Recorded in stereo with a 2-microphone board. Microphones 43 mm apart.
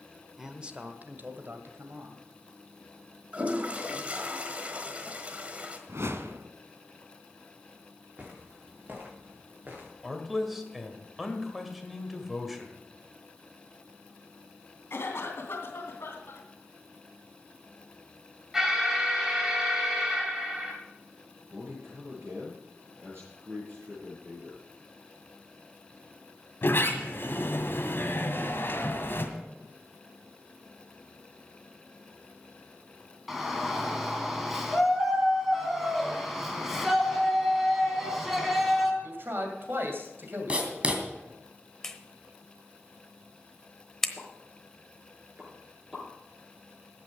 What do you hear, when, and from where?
0.4 s a man speaking: 10° right (ahead or behind), 1.0 m; by 2.3 s 65° right (ahead or behind), 2 m
3.3 s a toilet flushing: 30° right (ahead or behind), 1.5 m
5.9 s a whoosh: 85° right, 0.8 m
8.2 s footsteps: 40° right (ahead or behind), 5.5 m
10.0 s a man speaking: 5° right (ahead or behind), 1.9 m
14.9 s a cough: 65° left (ahead or behind), 2.5 m
18.5 s an alarm: 10° right (ahead or behind), 3 m
21.5 s a man speaking: 65° right (ahead or behind), 8 m
26.6 s a sliding door: 55° left (ahead or behind), 1.8 m
33.3 s a shout: centre (ahead or behind), 3 m
39.0 s a man speaking: 55° right (ahead or behind), 2.5 m
40.5 s writing: 25° right (ahead or behind), 2.5 m
41.8 s a clap: 15° left (ahead or behind), 1.0 m
44.2 s a pop: 5° right (ahead or behind), 6.5 m